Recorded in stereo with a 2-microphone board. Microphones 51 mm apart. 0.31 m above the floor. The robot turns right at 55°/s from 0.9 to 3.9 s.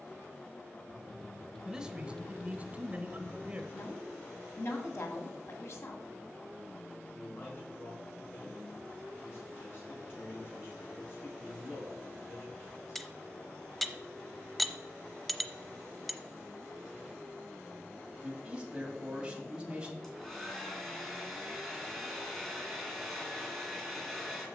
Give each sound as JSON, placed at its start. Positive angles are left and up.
{"t": 1.6, "sound": "a man speaking", "azimuth_deg": -160, "distance_m": 1.0}
{"t": 3.7, "sound": "a woman speaking", "side_deg": 60, "distance_m": 2.0}
{"t": 7.1, "sound": "a man speaking", "side_deg": 45, "distance_m": 3.5}
{"t": 12.9, "sound": "cutlery clinking", "side_deg": 5, "distance_m": 0.7}
{"t": 18.2, "sound": "a man speaking", "side_deg": -15, "distance_m": 2.5}
{"t": 20.0, "sound": "a hair dryer", "side_deg": 5, "distance_m": 2.5}